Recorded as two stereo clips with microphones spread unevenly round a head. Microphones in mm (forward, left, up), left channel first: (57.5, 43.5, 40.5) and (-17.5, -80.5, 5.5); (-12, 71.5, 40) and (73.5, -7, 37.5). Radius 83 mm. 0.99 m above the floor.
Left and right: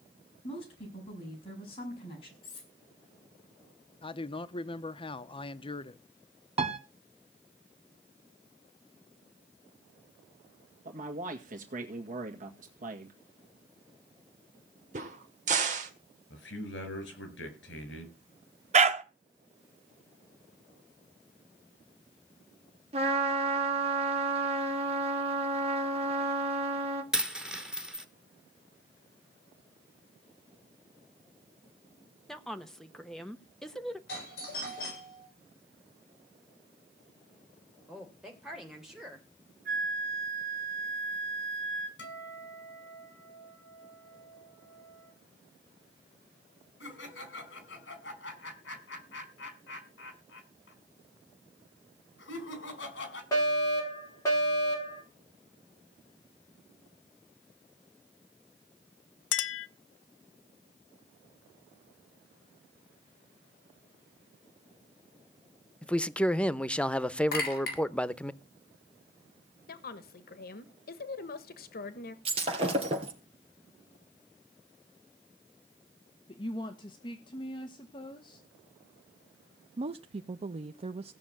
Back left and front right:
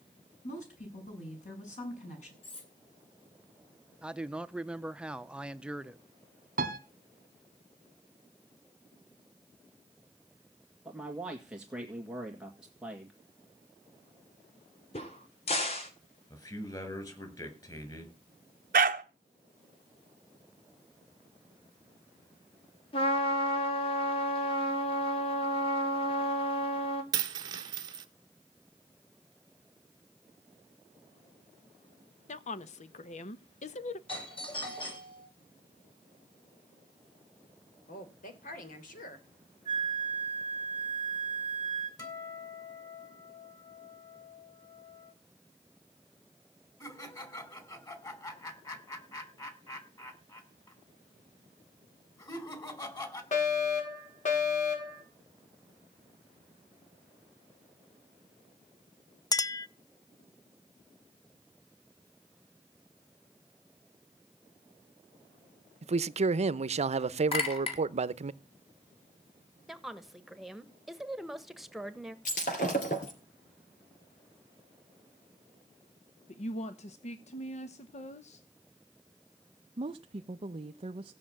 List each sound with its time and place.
0.4 s a woman speaking: 120° left, 8.5 m
2.4 s cutlery clinking: 95° left, 8 m
4.0 s a man speaking: 30° left, 0.8 m
6.6 s a piano: 65° right, 1.7 m
10.8 s a man speaking: 125° right, 1.9 m
14.9 s a crack: 170° right, 1.6 m
16.3 s a man speaking: 80° left, 7 m
18.7 s a dog barking: 75° right, 1.1 m
22.9 s a trumpet: 170° right, 1.9 m
27.1 s a dropped coin: 15° right, 1.0 m
32.3 s a woman speaking: 150° left, 1.0 m
34.1 s a doorbell: 95° left, 8 m
37.9 s a woman speaking: 155° left, 3.5 m
39.6 s a flute: 165° right, 4 m
42.0 s a guitar: 80° left, 6 m
46.8 s laughter: 80° left, 5 m
53.3 s a fire alarm: 135° left, 5.5 m
59.3 s a clink: 75° left, 0.7 m
65.8 s a man speaking: 30° right, 0.8 m
67.3 s a clink: 100° left, 4 m
69.7 s a woman speaking: 45° left, 1.2 m
72.2 s breaking glass: 175° left, 3 m
76.3 s a woman speaking: 125° left, 1.1 m
79.8 s a woman speaking: 85° right, 0.7 m